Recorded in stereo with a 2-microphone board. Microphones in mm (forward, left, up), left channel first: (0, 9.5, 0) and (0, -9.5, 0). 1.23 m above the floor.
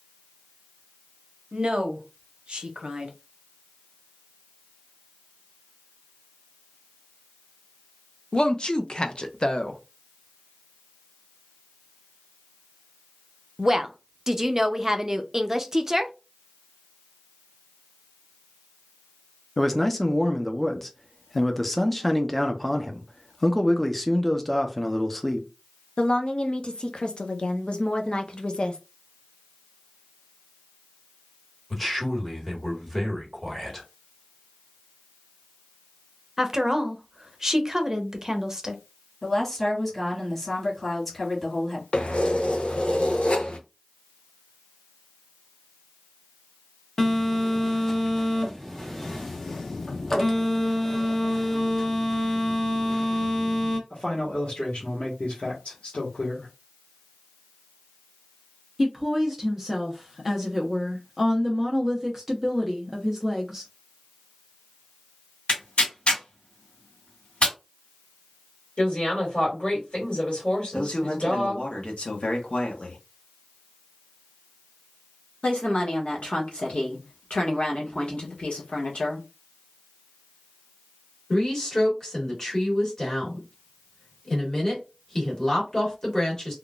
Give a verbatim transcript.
"No," she cried. "Won't you catch it, though?" Well, did you know we have a new English teacher? It was nice and warm in the woods, and with the sun shining down upon him, Uncle Wiggily soon dozed off in a little sleep. The longing in me to see Crystal again was more than I could resist. But surely they were very quiet. After all, she coveted the candlestick. The last star was gone, and the somber clouds covered the whole heaven. A final illustration will make these facts still clearer. He poised himself, as if it were, on the monolithic stability of his legs. Josiana thought great things of his horses. Those who hunted in the water did so very quietly. "Place the money on that trunk," said he, turning round and pointing to the piece of furniture. Three strokes and the tree was down. In a minute, he had lopped off the branches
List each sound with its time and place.
1.5 s a woman speaking: 60° right (ahead or behind), 0.9 m
8.3 s a woman speaking: 45° left (ahead or behind), 0.5 m
13.6 s a woman speaking: 25° right (ahead or behind), 0.6 m
19.6 s a man speaking: 10° left (ahead or behind), 0.6 m
26.0 s a woman speaking: 50° left (ahead or behind), 0.6 m
31.7 s a man speaking: 10° left (ahead or behind), 1.6 m
36.4 s a woman speaking: 25° right (ahead or behind), 0.7 m
39.2 s a woman speaking: 5° left (ahead or behind), 1.9 m
41.9 s keys jangling: 65° left (ahead or behind), 0.5 m
47.0 s a phone buzzing: 20° left (ahead or behind), 0.8 m
53.9 s a man speaking: 80° left, 1.2 m
58.8 s a woman speaking: 20° right (ahead or behind), 0.8 m
65.5 s tearing paper: 60° left (ahead or behind), 2 m
68.8 s a woman speaking: 55° left (ahead or behind), 1.9 m
70.7 s a man speaking: 65° left (ahead or behind), 1.1 m
75.4 s a woman speaking: 65° left (ahead or behind), 1.3 m
81.3 s a woman speaking: 30° left (ahead or behind), 1.6 m